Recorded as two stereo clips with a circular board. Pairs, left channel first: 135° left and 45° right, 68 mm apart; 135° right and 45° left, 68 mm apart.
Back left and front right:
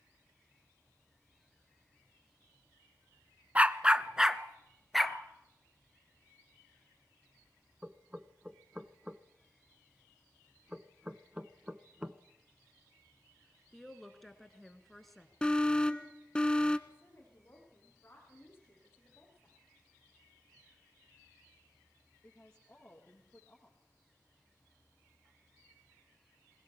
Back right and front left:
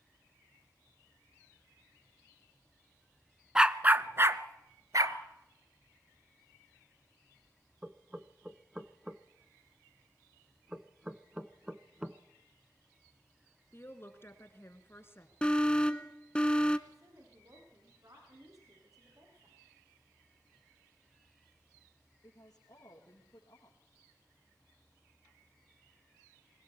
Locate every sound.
3.5 s a dog barking: 20° right, 0.6 m; by 5.2 s 45° left, 1.1 m
7.8 s knocking: 5° right, 0.7 m
13.7 s a woman speaking: 140° right, 1.8 m
15.4 s an alarm: straight behind, 0.8 m
16.9 s a woman speaking: 80° left, 8.5 m
22.2 s a woman speaking: 165° right, 5 m